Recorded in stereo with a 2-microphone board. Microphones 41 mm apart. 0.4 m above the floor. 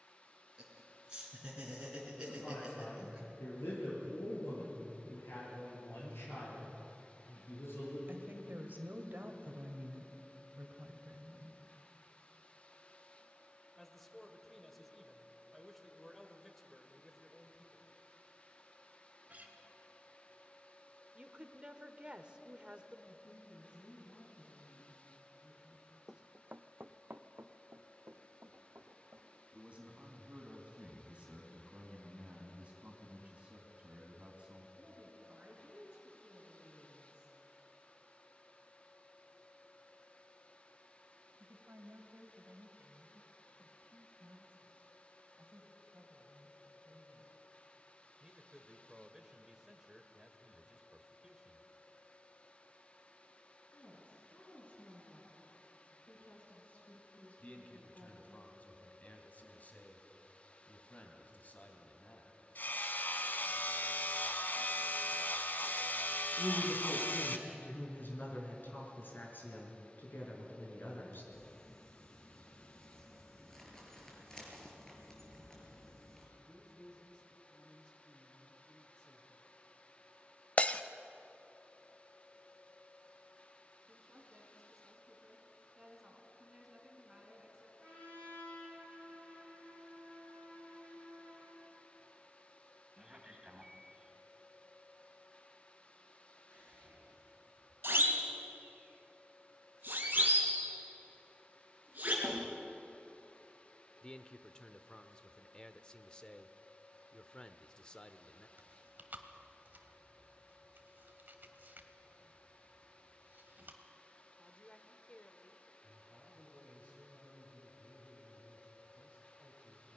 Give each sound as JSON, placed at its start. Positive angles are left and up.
{"t": 0.6, "sound": "laughter", "side_deg": -25, "distance_m": 5.0}
{"t": 2.2, "sound": "a man speaking", "side_deg": 80, "distance_m": 7.5}
{"t": 8.1, "sound": "a woman speaking", "side_deg": -50, "distance_m": 2.0}
{"t": 13.8, "sound": "a man speaking", "side_deg": 5, "distance_m": 1.8}
{"t": 19.3, "sound": "a guitar", "side_deg": -40, "distance_m": 2.5}
{"t": 21.1, "sound": "a woman speaking", "side_deg": -25, "distance_m": 1.2}
{"t": 23.1, "sound": "a woman speaking", "side_deg": 45, "distance_m": 4.0}
{"t": 26.1, "sound": "running footsteps", "side_deg": -10, "distance_m": 0.6}
{"t": 29.5, "sound": "a man speaking", "side_deg": -30, "distance_m": 2.5}
{"t": 34.8, "sound": "a woman speaking", "side_deg": -25, "distance_m": 5.0}
{"t": 41.4, "sound": "a woman speaking", "side_deg": -60, "distance_m": 2.5}
{"t": 48.2, "sound": "a man speaking", "side_deg": -15, "distance_m": 1.3}
{"t": 53.7, "sound": "a woman speaking", "side_deg": 35, "distance_m": 5.0}
{"t": 57.4, "sound": "a man speaking", "side_deg": 40, "distance_m": 2.5}
{"t": 62.5, "sound": "hammering", "side_deg": 50, "distance_m": 1.4}
{"t": 66.4, "sound": "a woman speaking", "side_deg": 50, "distance_m": 5.0}
{"t": 71.3, "sound": "crumpling", "side_deg": 15, "distance_m": 4.0}
{"t": 76.4, "sound": "a man speaking", "side_deg": 20, "distance_m": 5.0}
{"t": 80.6, "sound": "breaking glass", "side_deg": 35, "distance_m": 0.8}
{"t": 83.9, "sound": "a woman speaking", "side_deg": -10, "distance_m": 3.5}
{"t": 87.8, "sound": "a trumpet", "side_deg": 35, "distance_m": 9.5}
{"t": 93.0, "sound": "a man speaking", "side_deg": -15, "distance_m": 3.0}
{"t": 96.5, "sound": "whispering", "side_deg": -30, "distance_m": 6.0}
{"t": 97.8, "sound": "a siren", "side_deg": -70, "distance_m": 2.5}
{"t": 102.2, "sound": "a snare drum", "side_deg": 30, "distance_m": 5.5}
{"t": 104.0, "sound": "a man speaking", "side_deg": 25, "distance_m": 0.8}
{"t": 108.6, "sound": "chewing", "side_deg": -50, "distance_m": 1.4}
{"t": 114.4, "sound": "a woman speaking", "side_deg": 30, "distance_m": 1.1}
{"t": 115.8, "sound": "a man speaking", "side_deg": 40, "distance_m": 7.5}